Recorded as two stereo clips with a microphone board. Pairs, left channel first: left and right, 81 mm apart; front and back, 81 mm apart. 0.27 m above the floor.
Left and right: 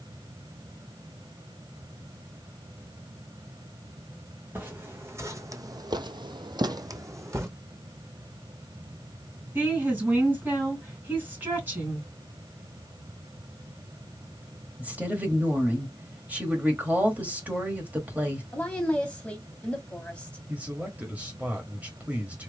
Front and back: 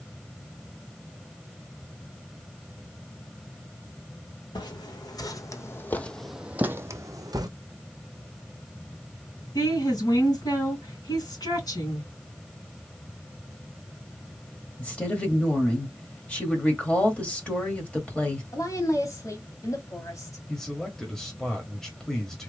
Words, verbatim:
See his wings now? He's stretching. Instead of ignoring, she would recall the story of the place. A lion lay asleep in the forest. He selected a spot which pleased him.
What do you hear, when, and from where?
4.5 s footsteps: 25° right, 1.2 m; by 7.5 s 145° right, 0.9 m
9.6 s a woman speaking: 25° right, 3 m
14.8 s a woman speaking: 50° right, 1.4 m
18.5 s a woman speaking: 20° left, 1.7 m
20.5 s a man speaking: 75° right, 1.3 m